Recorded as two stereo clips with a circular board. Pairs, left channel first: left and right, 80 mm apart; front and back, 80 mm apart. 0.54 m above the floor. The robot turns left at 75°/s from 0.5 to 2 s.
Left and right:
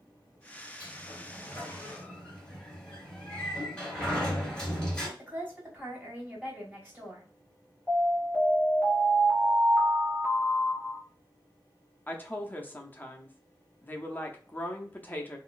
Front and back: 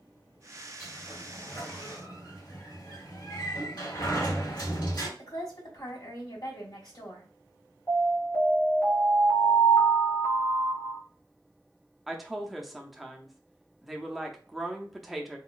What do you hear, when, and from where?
0.8 s a sliding door: 100° left, 2 m; by 5.1 s 10° left, 2 m
5.2 s a woman speaking: 15° right, 2.5 m
7.9 s an alarm: 40° left, 2.5 m
12.1 s a woman speaking: 95° left, 0.6 m